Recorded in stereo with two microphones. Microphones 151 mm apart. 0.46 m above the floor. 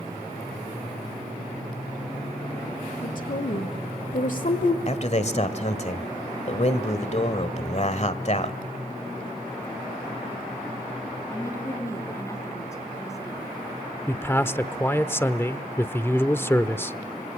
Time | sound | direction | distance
3.0 | a woman speaking | 60° left (ahead or behind) | 1.3 m
4.9 | a man speaking | 50° left (ahead or behind) | 1.6 m
11.3 | a woman speaking | 20° left (ahead or behind) | 5 m
14.1 | a man speaking | 15° left (ahead or behind) | 0.9 m